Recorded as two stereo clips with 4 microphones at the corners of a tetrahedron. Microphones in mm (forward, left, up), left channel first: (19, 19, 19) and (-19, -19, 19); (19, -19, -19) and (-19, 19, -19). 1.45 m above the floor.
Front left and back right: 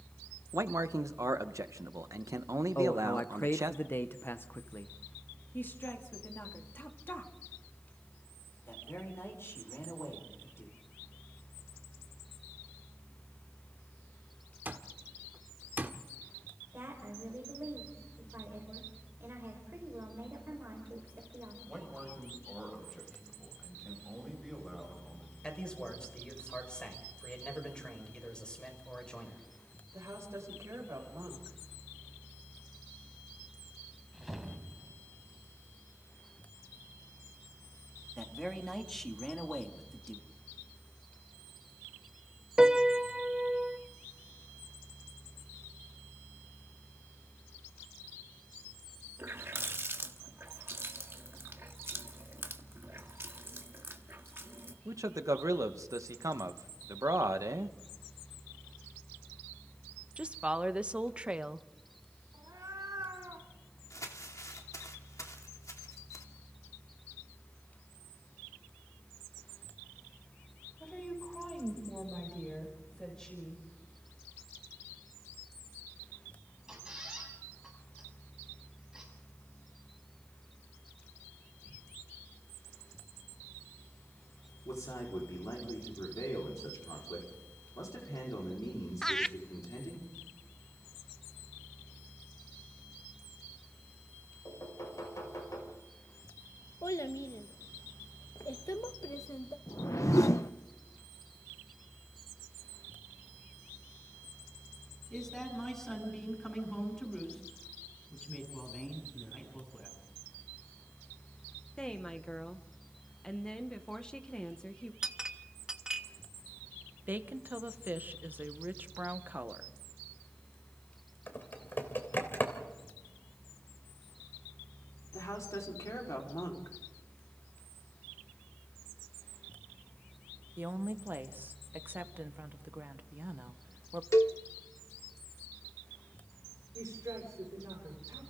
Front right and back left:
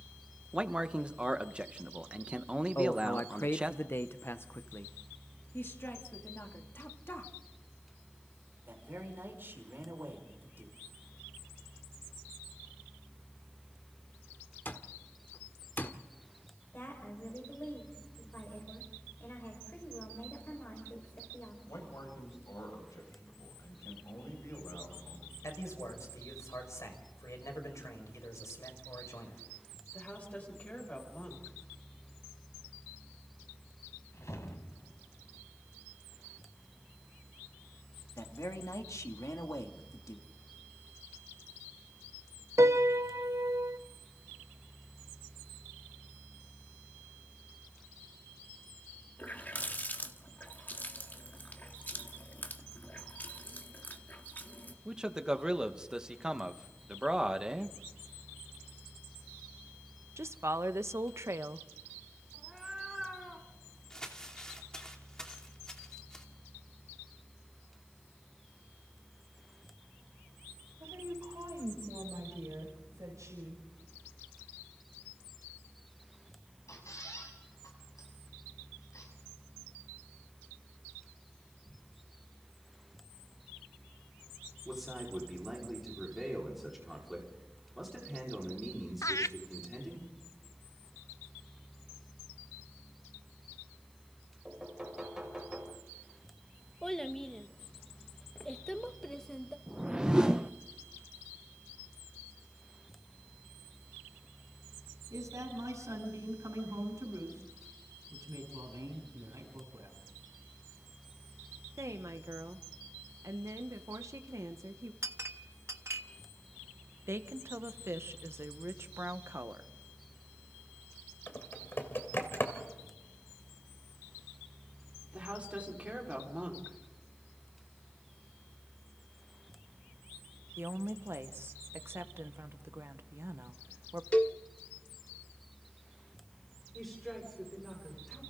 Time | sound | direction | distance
0.5 | a man speaking | 155° right | 1.2 m
2.8 | a man speaking | straight ahead | 0.9 m
5.5 | a woman speaking | 5° right | 3 m
8.7 | a man speaking | 85° left | 5.5 m
14.7 | an alarm clock | 85° right | 1.7 m
16.7 | a woman speaking | 90° right | 5.5 m
21.7 | a man speaking | 45° right | 6 m
25.4 | a man speaking | 30° right | 5.5 m
29.9 | a woman speaking | 105° right | 7 m
34.1 | a whoosh | 45° right | 2.5 m
38.2 | a man speaking | 40° right | 2.5 m
42.6 | a piano | 150° left | 0.7 m
49.2 | a running tap | 100° right | 1.7 m
54.9 | a man speaking | 150° right | 1.5 m
60.2 | a woman speaking | 160° left | 1.0 m
62.3 | a cat meowing | 140° right | 5 m
63.9 | crumpling | 30° left | 3 m
70.8 | a woman speaking | 125° left | 5.5 m
76.7 | a squeak | 55° right | 8 m
81.7 | a thud | 30° right | 6.5 m
84.7 | a man speaking | 45° left | 5 m
89.0 | laughter | 35° right | 0.5 m
94.5 | knocking | 55° left | 6 m
96.8 | a child speaking | 35° left | 1.4 m
99.7 | a whoosh | 60° left | 0.8 m
105.1 | a man speaking | 125° left | 9.5 m
111.8 | a woman speaking | 120° left | 1.1 m
115.0 | a clink | 150° left | 1.3 m
117.1 | a woman speaking | 170° left | 1.2 m
121.3 | typing on a keyboard | 5° right | 3 m
125.1 | a woman speaking | 70° left | 5 m
130.6 | a woman speaking | 170° left | 1.4 m
134.1 | a cowbell | 20° left | 1.1 m
136.7 | a woman speaking | 130° right | 6.5 m